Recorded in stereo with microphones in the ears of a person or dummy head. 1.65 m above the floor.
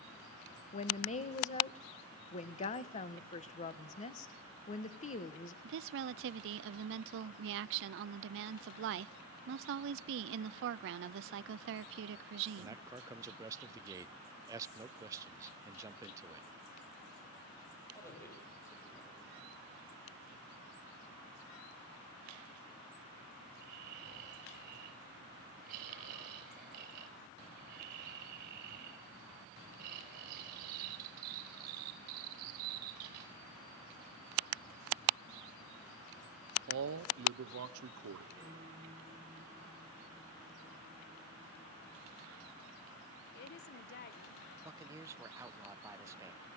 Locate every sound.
0.7 s a woman speaking: 35° left (ahead or behind), 1.4 m
5.6 s a woman speaking: 65° right (ahead or behind), 0.5 m
12.6 s a man speaking: 20° right (ahead or behind), 0.6 m
17.9 s a man speaking: 15° left (ahead or behind), 8.5 m
23.5 s snoring: 45° right (ahead or behind), 4.5 m
30.3 s cutlery clinking: 50° right (ahead or behind), 2.5 m
36.7 s a man speaking: 70° right (ahead or behind), 0.9 m
38.4 s a piano: 20° right (ahead or behind), 8.5 m
43.3 s a woman speaking: 45° left (ahead or behind), 0.8 m
44.6 s a man speaking: 15° right (ahead or behind), 0.8 m